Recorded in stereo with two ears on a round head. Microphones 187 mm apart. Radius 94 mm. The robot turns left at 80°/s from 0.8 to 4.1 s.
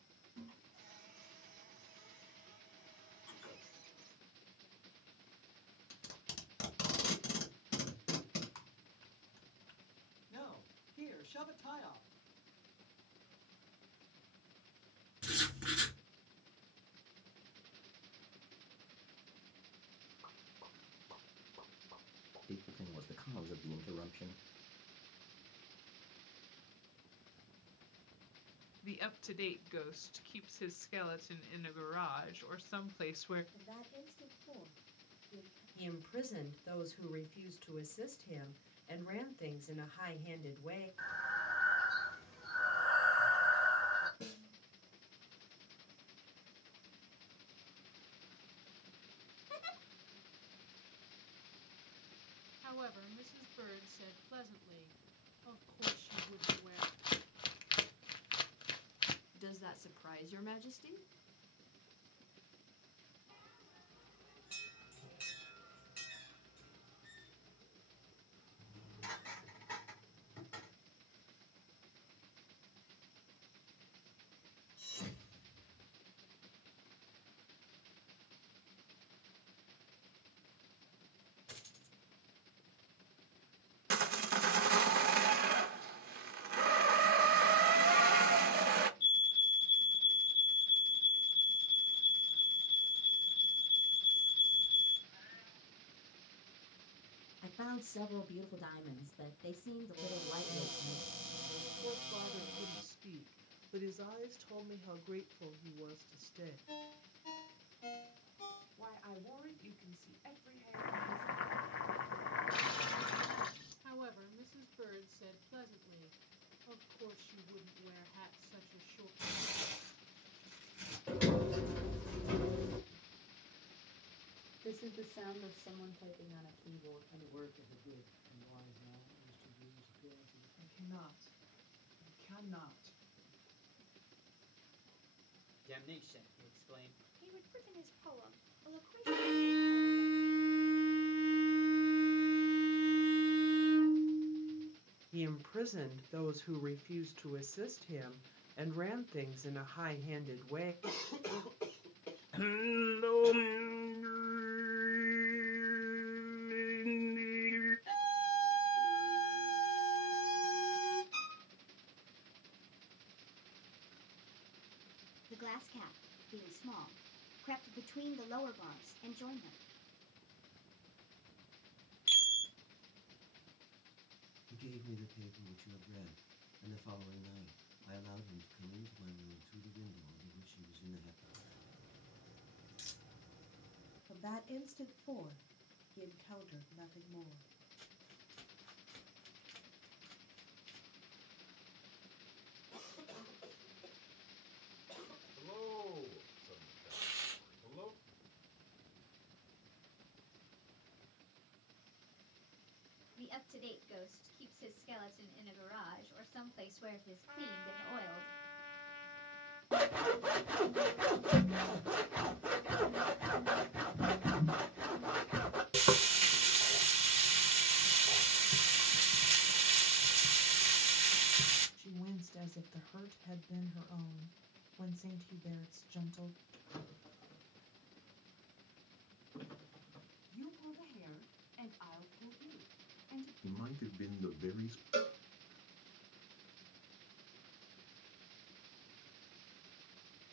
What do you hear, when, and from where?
0.4 s a toilet flushing: 65° right (ahead or behind), 2 m; by 3.5 s 65° left (ahead or behind), 2 m
5.9 s tape being pulled: 50° left (ahead or behind), 1.6 m
8.6 s typing on a keyboard: 15° left (ahead or behind), 1.6 m
10.3 s a man speaking: 25° left (ahead or behind), 1.8 m
15.2 s writing: 5° right (ahead or behind), 3 m
20.2 s a pop: 10° left (ahead or behind), 3 m
22.5 s a man speaking: 5° left (ahead or behind), 0.7 m
28.8 s a woman speaking: 70° left (ahead or behind), 0.6 m
33.5 s a woman speaking: 30° left (ahead or behind), 2.5 m
35.8 s a woman speaking: 45° left (ahead or behind), 1.5 m
41.0 s breathing: centre (ahead or behind), 1.3 m
44.2 s a snare drum: 30° left (ahead or behind), 2.5 m
49.5 s a giggle: 65° left (ahead or behind), 1.1 m
52.6 s a woman speaking: 75° right (ahead or behind), 0.6 m
55.8 s crumpling: 20° left (ahead or behind), 0.5 m
59.3 s a woman speaking: 70° left (ahead or behind), 0.7 m
63.3 s a bell: 5° right (ahead or behind), 2.5 m
68.6 s dishes clattering: 10° left (ahead or behind), 1.8 m
74.8 s a thud: 10° left (ahead or behind), 1.9 m
81.5 s a dropped coin: 5° left (ahead or behind), 3 m
83.9 s sawing: 45° right (ahead or behind), 0.5 m
89.0 s a fire alarm: 20° left (ahead or behind), 3.5 m
95.1 s a cat meowing: 5° right (ahead or behind), 3.5 m
97.4 s a woman speaking: 65° left (ahead or behind), 0.8 m
100.0 s a cupboard door: 5° right (ahead or behind), 1.7 m
101.8 s a woman speaking: 45° right (ahead or behind), 0.6 m
106.7 s a ringtone: 40° left (ahead or behind), 0.7 m
108.8 s a woman speaking: 5° left (ahead or behind), 3 m
110.7 s boiling: 55° left (ahead or behind), 0.6 m
112.5 s a running tap: 25° left (ahead or behind), 1.0 m
113.8 s a woman speaking: 65° right (ahead or behind), 0.6 m
119.2 s tearing paper: 5° right (ahead or behind), 3 m
121.1 s a sliding door: 5° left (ahead or behind), 2 m
122.9 s typing on a keyboard: 15° left (ahead or behind), 1.5 m
127.1 s a man speaking: 30° left (ahead or behind), 1.8 m
130.6 s a woman speaking: 10° left (ahead or behind), 2 m
135.7 s a man speaking: 5° right (ahead or behind), 1.3 m
137.2 s a woman speaking: 30° right (ahead or behind), 0.8 m
139.1 s a violin: 15° right (ahead or behind), 1.9 m
145.1 s a woman speaking: 10° right (ahead or behind), 0.9 m
150.8 s a cough: 10° left (ahead or behind), 1.6 m
152.3 s singing: 15° left (ahead or behind), 0.5 m
157.9 s a scream: 35° left (ahead or behind), 1.0 m
161.1 s a violin: 20° left (ahead or behind), 3 m
165.3 s a woman speaking: 35° left (ahead or behind), 1.2 m
172.1 s a chime: 15° right (ahead or behind), 0.8 m
174.5 s a man speaking: 65° left (ahead or behind), 1.4 m
181.2 s a crack: 35° left (ahead or behind), 2 m
184.1 s a woman speaking: 30° left (ahead or behind), 1.3 m
187.8 s crumpling: centre (ahead or behind), 2.5 m
192.7 s a cough: 15° left (ahead or behind), 3.5 m
195.4 s a man speaking: 15° left (ahead or behind), 3 m
196.9 s a hiss: 15° right (ahead or behind), 0.6 m
203.2 s a woman speaking: 25° left (ahead or behind), 1.9 m
207.3 s a trumpet: 25° right (ahead or behind), 1.1 m
209.7 s scissors: 5° right (ahead or behind), 0.8 m
215.7 s frying: 30° right (ahead or behind), 0.8 m
221.8 s a woman speaking: 15° left (ahead or behind), 1.5 m
226.5 s a drawer: 20° left (ahead or behind), 2.5 m
230.3 s a woman speaking: 90° left, 1.3 m
233.4 s a man speaking: 65° left (ahead or behind), 1.0 m
234.9 s a cowbell: 30° right (ahead or behind), 1.3 m